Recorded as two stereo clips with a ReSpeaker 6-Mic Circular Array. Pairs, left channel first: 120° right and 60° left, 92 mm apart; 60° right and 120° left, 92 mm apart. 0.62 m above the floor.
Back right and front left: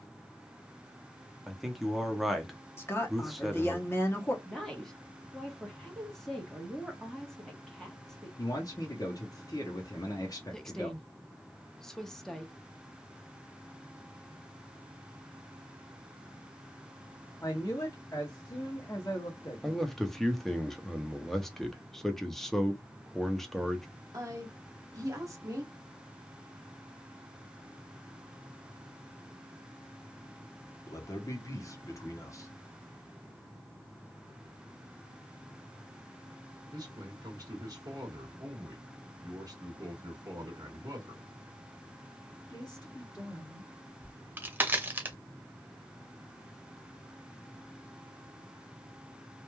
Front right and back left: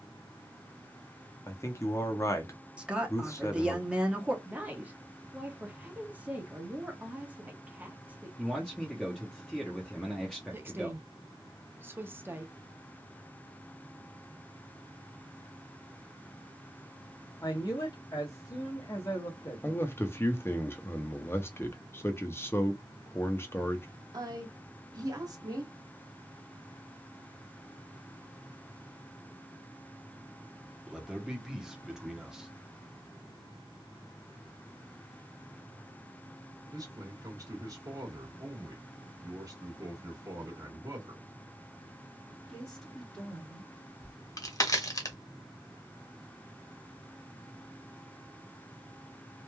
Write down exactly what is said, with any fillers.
I think you are right. Scott Ruth offered the young man a horse. Nice. Why, for heaven's sake, are your eyes like cats? That... He wants me to go to the theater with him, and I expect sixteen. To go. Swiss steak. I knew it as soon as I looked at it. I left a few things unmolested, such as soap, cornstarch. I... he asked me. Let there be peace between us. This claim comes to his father only. Yours through both your father and mother. It is to be done.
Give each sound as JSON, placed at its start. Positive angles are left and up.
{"t": 1.5, "sound": "a man speaking", "azimuth_deg": -30, "distance_m": 0.7}
{"t": 2.8, "sound": "a woman speaking", "azimuth_deg": -165, "distance_m": 0.8}
{"t": 4.5, "sound": "a woman speaking", "azimuth_deg": 165, "distance_m": 1.0}
{"t": 8.4, "sound": "a man speaking", "azimuth_deg": -140, "distance_m": 0.7}
{"t": 10.5, "sound": "a woman speaking", "azimuth_deg": 160, "distance_m": 0.6}
{"t": 17.4, "sound": "a man speaking", "azimuth_deg": -90, "distance_m": 0.8}
{"t": 19.6, "sound": "a man speaking", "azimuth_deg": -40, "distance_m": 0.6}
{"t": 24.1, "sound": "a woman speaking", "azimuth_deg": 100, "distance_m": 1.1}
{"t": 30.9, "sound": "a man speaking", "azimuth_deg": -155, "distance_m": 0.8}
{"t": 36.7, "sound": "a man speaking", "azimuth_deg": 85, "distance_m": 1.2}
{"t": 42.5, "sound": "a woman speaking", "azimuth_deg": -140, "distance_m": 1.4}
{"t": 44.0, "sound": "a crack", "azimuth_deg": -10, "distance_m": 0.7}